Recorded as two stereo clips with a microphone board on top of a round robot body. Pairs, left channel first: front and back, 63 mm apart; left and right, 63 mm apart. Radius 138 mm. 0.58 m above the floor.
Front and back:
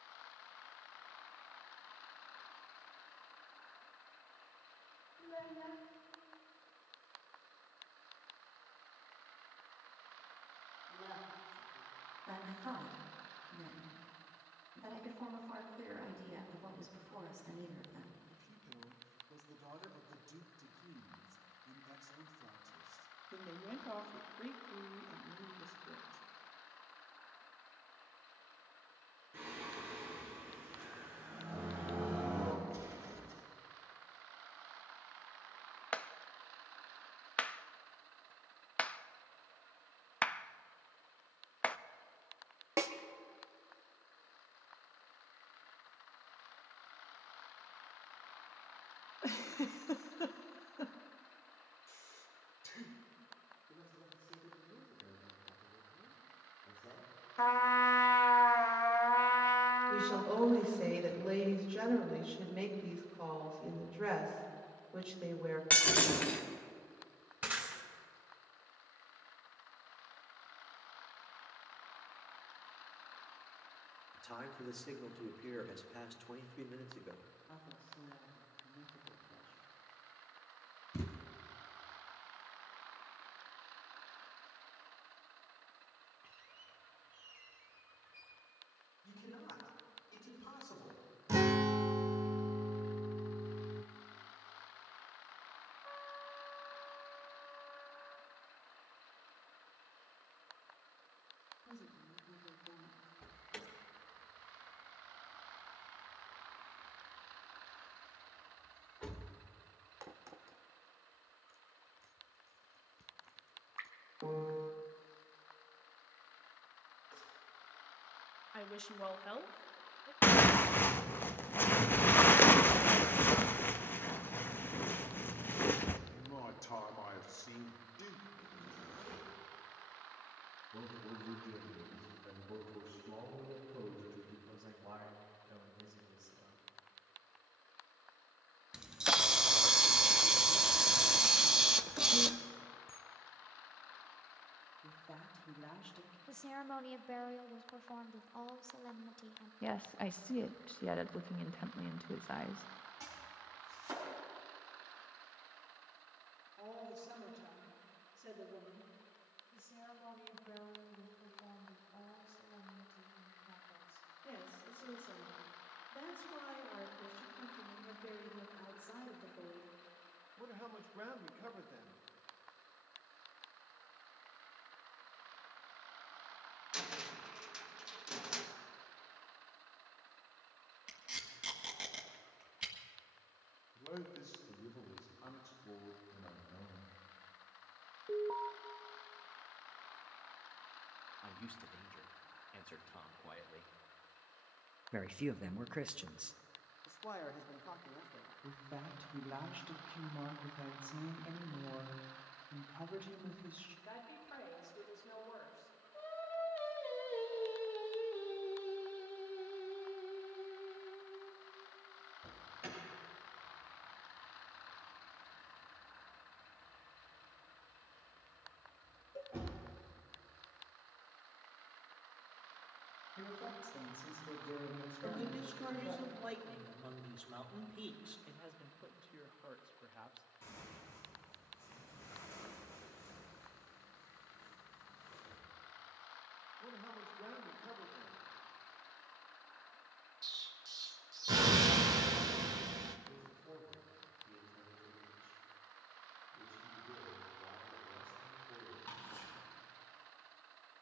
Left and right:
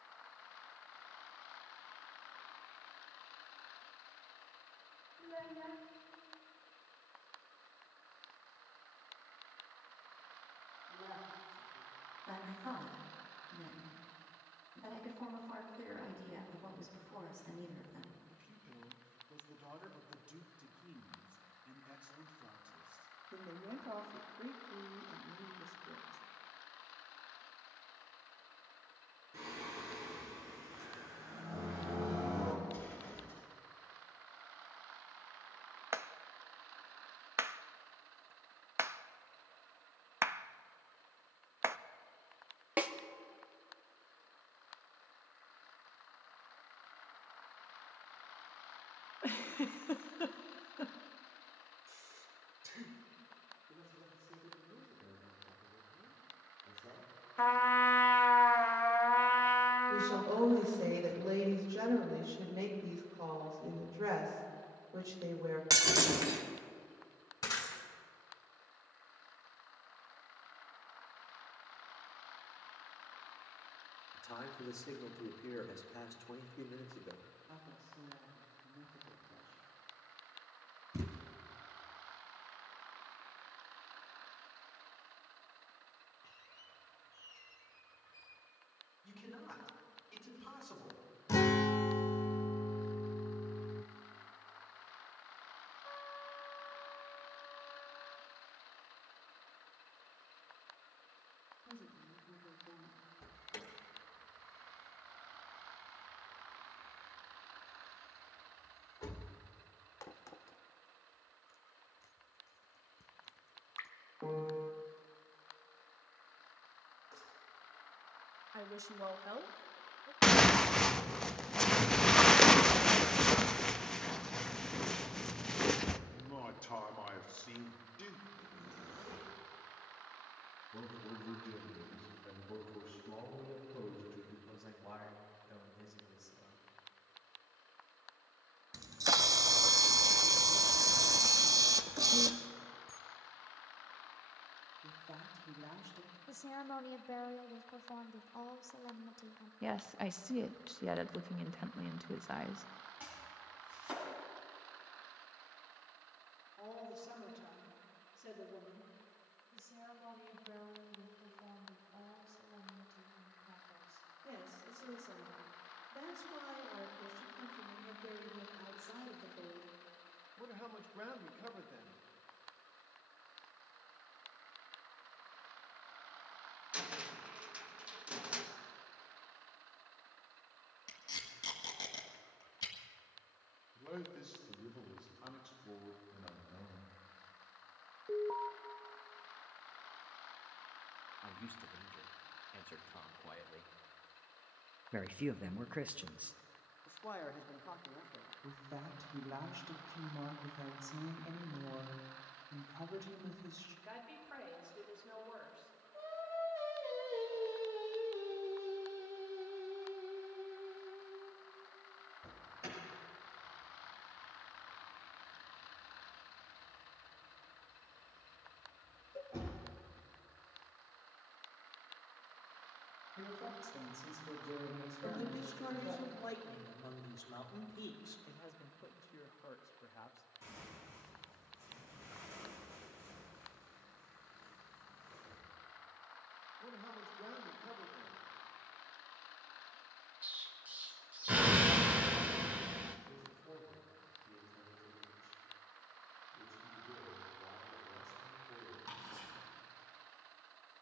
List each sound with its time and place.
5.2 s a child speaking: 30° right, 2 m
10.9 s a woman speaking: 95° right, 3.5 m
12.3 s a woman speaking: 135° right, 5.5 m
18.3 s a man speaking: 160° right, 1.5 m
23.3 s a woman speaking: 85° right, 1.5 m
29.3 s singing: 125° right, 3.5 m
32.6 s an explosion: 150° left, 5 m
35.9 s a clap: 60° right, 0.6 m
42.8 s a snare drum: 150° right, 1.1 m
49.2 s a giggle: 35° left, 0.8 m
51.9 s breathing: 45° right, 1.6 m
53.7 s a man speaking: 55° right, 2.5 m
57.4 s a trumpet: 40° left, 0.9 m
59.9 s a woman speaking: 105° right, 3.5 m
65.7 s breaking glass: 65° right, 1.6 m
67.4 s breaking glass: 120° left, 2.5 m
74.1 s a man speaking: 85° left, 1.9 m
77.5 s a woman speaking: 60° right, 2 m
80.9 s a thud: 45° right, 0.7 m
86.2 s a squeak: 120° left, 0.5 m
89.0 s a man speaking: 5° right, 6.5 m
91.3 s a guitar: 135° left, 0.6 m
95.8 s a trumpet: 70° left, 1.1 m
101.6 s a woman speaking: 25° left, 2.5 m
103.2 s an alarm: 75° left, 2.0 m
110.0 s a crack: 135° left, 0.5 m
114.2 s a piano: 150° right, 1.6 m
117.1 s a rattle: 110° right, 5.5 m
118.5 s a woman speaking: 80° right, 1.0 m
120.2 s tearing paper: 15° left, 0.7 m
126.1 s a man speaking: 20° left, 1.7 m
128.3 s a zipper: 70° right, 4 m
130.7 s a man speaking: 165° left, 4 m
134.5 s a man speaking: 175° right, 4 m
138.7 s a camera shutter: 100° right, 0.9 m
142.9 s a camera shutter: 50° left, 0.9 m
144.8 s a woman speaking: 75° right, 1.9 m
146.3 s a woman speaking: 80° left, 0.9 m
149.6 s a woman speaking: 25° right, 0.7 m
153.0 s chopping: 150° right, 6 m
156.6 s a woman speaking: 165° right, 5.5 m
159.5 s a woman speaking: 50° right, 3.5 m
164.2 s a woman speaking: 55° right, 3 m
170.4 s a man speaking: 140° right, 1.6 m
176.7 s a cupboard door: 120° right, 1.2 m
180.9 s tape being pulled: 105° left, 1.7 m
183.8 s a man speaking: 15° right, 2 m
188.1 s an alarm: 145° right, 1.3 m
191.2 s a man speaking: 55° left, 1.1 m
194.9 s a man speaking: 125° right, 0.7 m
196.9 s a man speaking: 40° left, 1.1 m
198.4 s a woman speaking: 115° right, 1.6 m
203.8 s a woman speaking: 15° right, 3 m
205.9 s singing: 55° right, 3 m
212.2 s an alarm: 125° right, 6.5 m
219.2 s a cowbell: 35° left, 1.0 m
223.2 s a man speaking: 60° right, 4 m
225.0 s a man speaking: 115° left, 2 m
228.3 s a man speaking: 110° left, 1.2 m
230.4 s tearing paper: 50° right, 8 m
236.6 s a man speaking: 125° right, 3 m
240.2 s an explosion: 155° right, 0.5 m
243.1 s a man speaking: 125° right, 5.5 m
248.9 s ticking: 55° right, 6.5 m